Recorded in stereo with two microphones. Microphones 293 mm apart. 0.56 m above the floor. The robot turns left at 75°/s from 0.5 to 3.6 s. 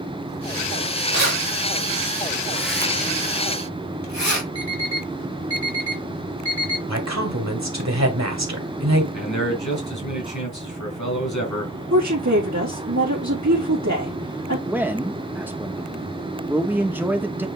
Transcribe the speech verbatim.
My compliments to the headmaster, and I... And there are just as many chances for a fellow as ever. Fortune favored us, and that it was a beautiful day. And when, asked one, will we enjoy the...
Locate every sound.
1.1 s keys jangling: 60° right (ahead or behind), 2.5 m; by 4.5 s 65° left (ahead or behind), 2.5 m
4.5 s an alarm clock: 60° left (ahead or behind), 3 m
6.9 s a woman speaking: 60° right (ahead or behind), 2.5 m
9.1 s a man speaking: 75° left (ahead or behind), 3.5 m
11.9 s a woman speaking: 65° right (ahead or behind), 3 m
14.7 s a man speaking: 5° right (ahead or behind), 1.0 m